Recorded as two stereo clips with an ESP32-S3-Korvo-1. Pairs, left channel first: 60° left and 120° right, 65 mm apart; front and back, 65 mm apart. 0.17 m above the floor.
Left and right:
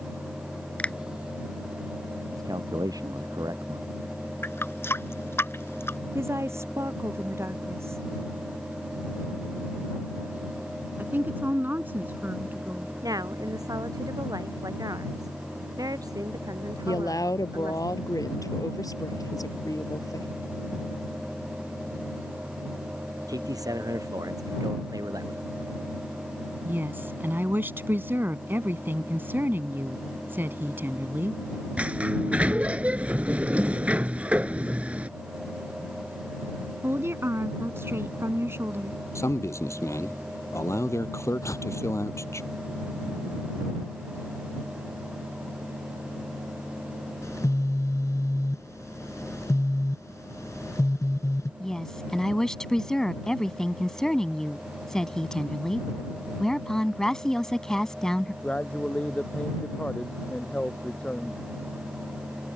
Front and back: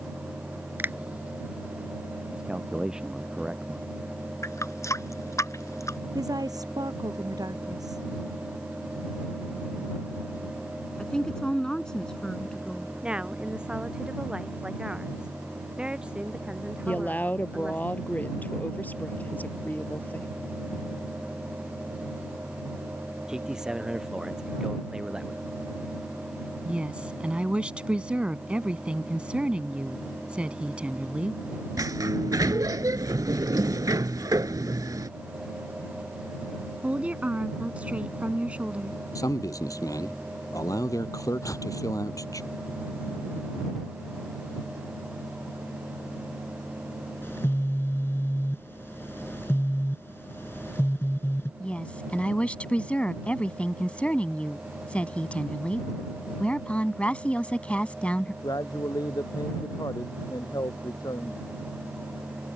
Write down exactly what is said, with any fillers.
His calculation was a correct one. His eyes sparkled in the darkness. I think it's all nonsense for him to go. Now, in the solitude of a life like ours, marriage soon becomes intolerable. He allowed a broad grin to overspread his agreeable face. Take these seven hundred florins and go and play roulette with me. Yes, and I wish to preserve everything concerning you, said he tenderly. Hold your arm out straight from your shoulder. Some businessmen allow their clerks to fill out... Yes, and I wish to preserve everything concerning you, said he tenderly. Whereupon Graciosa cast down her... Gradually the pain departed and health returned.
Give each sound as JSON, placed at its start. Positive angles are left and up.
{"t": 0.8, "sound": "a finger snap", "azimuth_deg": 130}
{"t": 2.3, "sound": "a man speaking", "azimuth_deg": -100}
{"t": 4.4, "sound": "a running tap", "azimuth_deg": 20}
{"t": 6.2, "sound": "a woman speaking", "azimuth_deg": -165}
{"t": 11.0, "sound": "a woman speaking", "azimuth_deg": -75}
{"t": 13.0, "sound": "a woman speaking", "azimuth_deg": -105}
{"t": 16.9, "sound": "a woman speaking", "azimuth_deg": 60}
{"t": 23.3, "sound": "a man speaking", "azimuth_deg": -100}
{"t": 26.6, "sound": "a woman speaking", "azimuth_deg": -120}
{"t": 31.8, "sound": "a sliding door", "azimuth_deg": 175}
{"t": 36.8, "sound": "a woman speaking", "azimuth_deg": -120}
{"t": 39.1, "sound": "a man speaking", "azimuth_deg": 25}
{"t": 41.4, "sound": "a whoosh", "azimuth_deg": 35}
{"t": 47.2, "sound": "a phone buzzing", "azimuth_deg": 45}
{"t": 51.6, "sound": "a woman speaking", "azimuth_deg": 0}
{"t": 58.4, "sound": "a man speaking", "azimuth_deg": -10}